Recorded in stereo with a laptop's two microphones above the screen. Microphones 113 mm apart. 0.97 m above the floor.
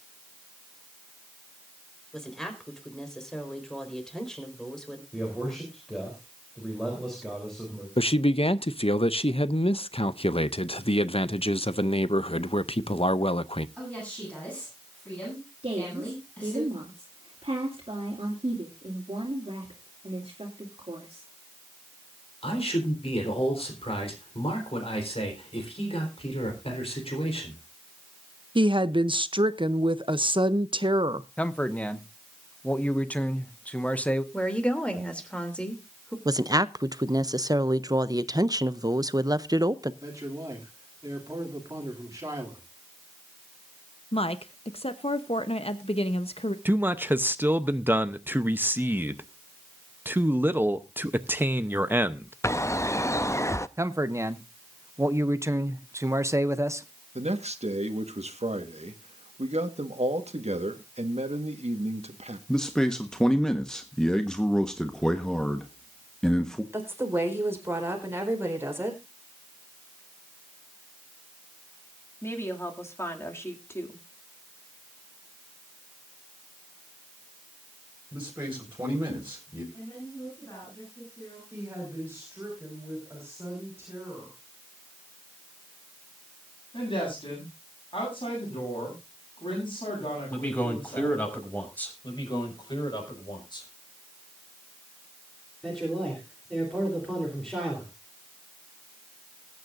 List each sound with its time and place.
2.1 s a woman speaking: 5° left (ahead or behind), 4 m
5.1 s a man speaking: 5° left (ahead or behind), 3.5 m
8.0 s a man speaking: 55° left (ahead or behind), 0.5 m
13.8 s a woman speaking: 10° left (ahead or behind), 9.5 m
15.6 s a woman speaking: 55° right (ahead or behind), 2.5 m
22.4 s a man speaking: 60° left (ahead or behind), 3.5 m
28.6 s a woman speaking: 45° right (ahead or behind), 0.6 m
31.4 s a man speaking: 10° left (ahead or behind), 0.7 m
34.3 s a woman speaking: 10° left (ahead or behind), 3 m
36.2 s a woman speaking: 35° right (ahead or behind), 0.5 m
40.0 s a man speaking: 30° right (ahead or behind), 2.5 m
44.1 s a woman speaking: 60° left (ahead or behind), 0.8 m
46.6 s a man speaking: 15° right (ahead or behind), 0.8 m
52.4 s a bird: 25° left (ahead or behind), 0.5 m
53.8 s a man speaking: 25° right (ahead or behind), 0.6 m
57.1 s a man speaking: 70° right (ahead or behind), 1.4 m
62.5 s a man speaking: 5° left (ahead or behind), 1.2 m
66.7 s a woman speaking: 20° right (ahead or behind), 4 m
72.2 s a woman speaking: 25° left (ahead or behind), 2.5 m
78.1 s a man speaking: 20° right (ahead or behind), 4.5 m
79.7 s a woman speaking: 30° left (ahead or behind), 9.5 m
81.5 s a woman speaking: 20° right (ahead or behind), 4.5 m
86.7 s a woman speaking: 50° left (ahead or behind), 8.5 m
90.3 s a man speaking: 15° left (ahead or behind), 5 m
92.0 s a man speaking: 40° left (ahead or behind), 5.5 m
95.6 s a man speaking: 5° left (ahead or behind), 3.5 m